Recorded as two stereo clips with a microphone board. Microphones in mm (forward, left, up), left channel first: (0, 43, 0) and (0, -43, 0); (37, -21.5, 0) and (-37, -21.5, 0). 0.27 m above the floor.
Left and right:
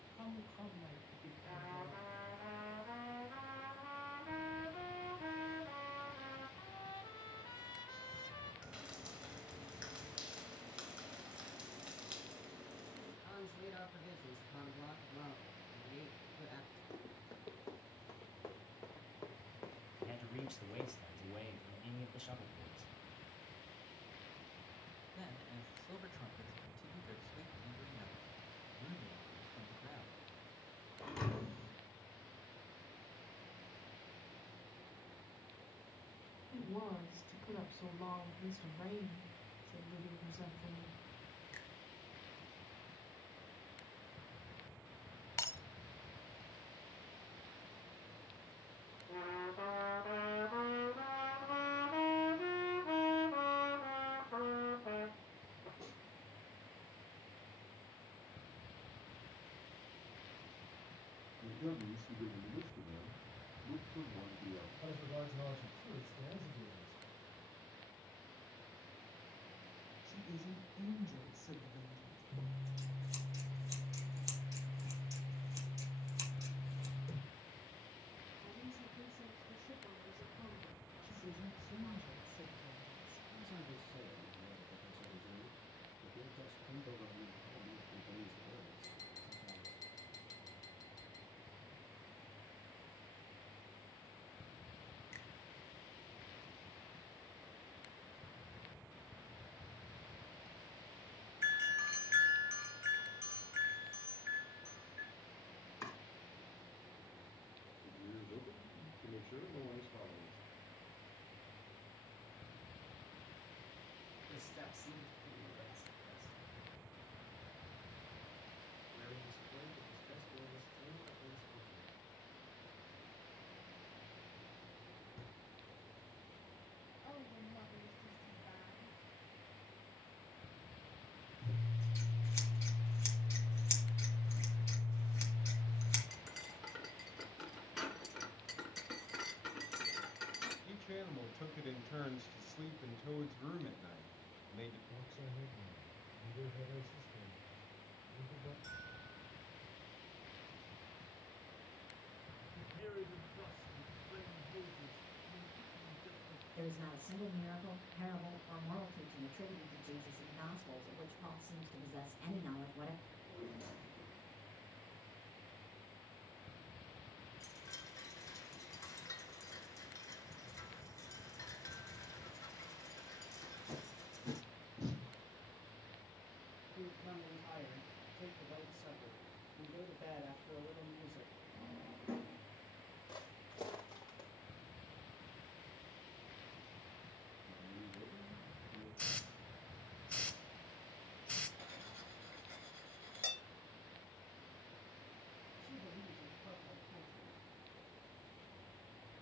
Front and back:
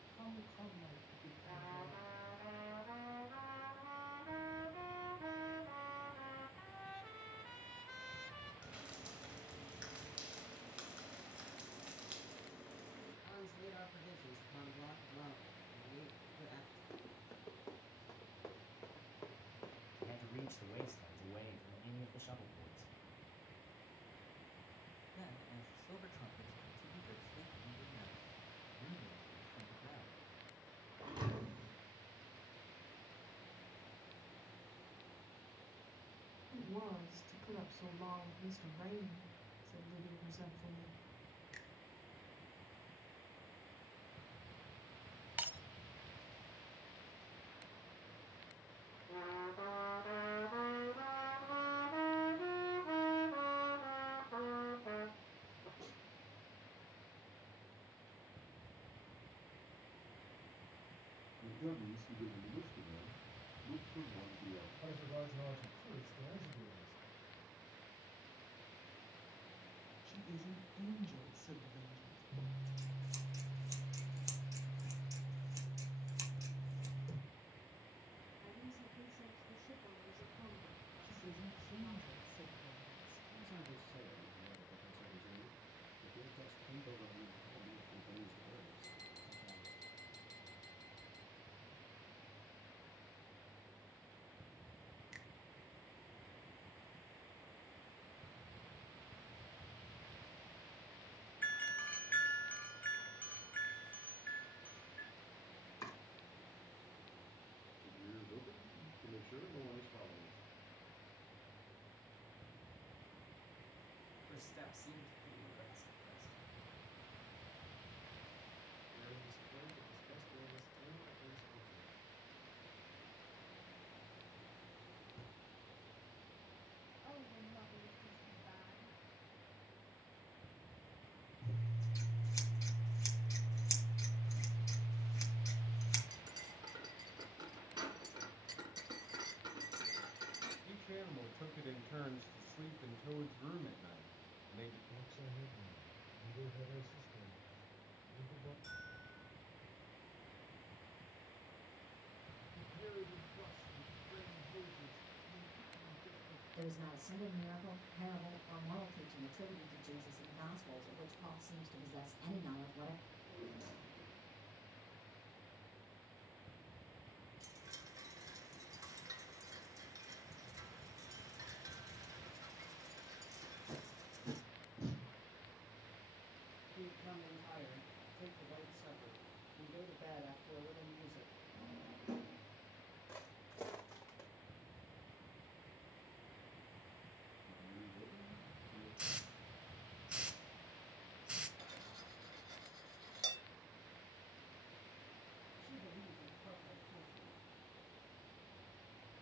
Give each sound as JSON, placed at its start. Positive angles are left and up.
{"t": 0.1, "sound": "a woman speaking", "azimuth_deg": 10, "distance_m": 1.7}
{"t": 1.4, "sound": "a trumpet", "azimuth_deg": -150, "distance_m": 4.0}
{"t": 6.6, "sound": "a trumpet", "azimuth_deg": 80, "distance_m": 1.9}
{"t": 8.6, "sound": "dripping", "azimuth_deg": -140, "distance_m": 1.4}
{"t": 13.2, "sound": "a man speaking", "azimuth_deg": 15, "distance_m": 3.0}
{"t": 16.9, "sound": "running footsteps", "azimuth_deg": 45, "distance_m": 3.0}
{"t": 20.0, "sound": "a man speaking", "azimuth_deg": -15, "distance_m": 1.6}
{"t": 25.1, "sound": "a man speaking", "azimuth_deg": 10, "distance_m": 1.2}
{"t": 31.0, "sound": "a thud", "azimuth_deg": 175, "distance_m": 2.0}
{"t": 36.5, "sound": "a woman speaking", "azimuth_deg": 150, "distance_m": 2.0}
{"t": 41.5, "sound": "a finger snap", "azimuth_deg": 75, "distance_m": 0.9}
{"t": 45.4, "sound": "breaking glass", "azimuth_deg": 125, "distance_m": 0.6}
{"t": 49.1, "sound": "a trumpet", "azimuth_deg": 40, "distance_m": 3.0}
{"t": 55.8, "sound": "a snare drum", "azimuth_deg": -145, "distance_m": 3.0}
{"t": 61.4, "sound": "a man speaking", "azimuth_deg": -130, "distance_m": 5.5}
{"t": 64.8, "sound": "a man speaking", "azimuth_deg": -145, "distance_m": 5.5}
{"t": 70.0, "sound": "a woman speaking", "azimuth_deg": 100, "distance_m": 1.9}
{"t": 72.3, "sound": "scissors", "azimuth_deg": -135, "distance_m": 3.0}
{"t": 78.4, "sound": "a woman speaking", "azimuth_deg": -135, "distance_m": 2.5}
{"t": 81.0, "sound": "a woman speaking", "azimuth_deg": -140, "distance_m": 1.1}
{"t": 83.3, "sound": "a man speaking", "azimuth_deg": -130, "distance_m": 5.0}
{"t": 88.8, "sound": "tapping", "azimuth_deg": 45, "distance_m": 3.0}
{"t": 95.1, "sound": "a finger snap", "azimuth_deg": 100, "distance_m": 0.9}
{"t": 101.4, "sound": "a doorbell", "azimuth_deg": -50, "distance_m": 1.7}
{"t": 105.8, "sound": "chopping", "azimuth_deg": 40, "distance_m": 3.0}
{"t": 107.8, "sound": "a man speaking", "azimuth_deg": 65, "distance_m": 3.5}
{"t": 114.3, "sound": "a man speaking", "azimuth_deg": 45, "distance_m": 3.5}
{"t": 118.9, "sound": "a man speaking", "azimuth_deg": -165, "distance_m": 3.0}
{"t": 125.2, "sound": "a drawer", "azimuth_deg": 40, "distance_m": 0.9}
{"t": 127.0, "sound": "a woman speaking", "azimuth_deg": 125, "distance_m": 1.6}
{"t": 131.4, "sound": "scissors", "azimuth_deg": 40, "distance_m": 2.5}
{"t": 136.1, "sound": "cutlery clinking", "azimuth_deg": -175, "distance_m": 1.8}
{"t": 140.7, "sound": "a man speaking", "azimuth_deg": 175, "distance_m": 1.2}
{"t": 144.9, "sound": "a man speaking", "azimuth_deg": -150, "distance_m": 5.5}
{"t": 148.6, "sound": "a bell", "azimuth_deg": -135, "distance_m": 2.5}
{"t": 152.5, "sound": "a man speaking", "azimuth_deg": 15, "distance_m": 2.5}
{"t": 156.6, "sound": "a woman speaking", "azimuth_deg": -160, "distance_m": 2.5}
{"t": 163.0, "sound": "a drawer", "azimuth_deg": -160, "distance_m": 4.5}
{"t": 167.4, "sound": "a chime", "azimuth_deg": 140, "distance_m": 1.0}
{"t": 173.4, "sound": "tape being pulled", "azimuth_deg": -135, "distance_m": 4.5}
{"t": 176.8, "sound": "a man speaking", "azimuth_deg": -135, "distance_m": 4.5}
{"t": 181.5, "sound": "a drawer", "azimuth_deg": -155, "distance_m": 4.0}
{"t": 183.1, "sound": "footsteps", "azimuth_deg": 60, "distance_m": 3.5}
{"t": 187.4, "sound": "a man speaking", "azimuth_deg": -135, "distance_m": 5.0}
{"t": 189.0, "sound": "a hiss", "azimuth_deg": 135, "distance_m": 0.9}
{"t": 191.6, "sound": "cutlery clinking", "azimuth_deg": -150, "distance_m": 3.0}
{"t": 195.6, "sound": "a woman speaking", "azimuth_deg": -135, "distance_m": 6.0}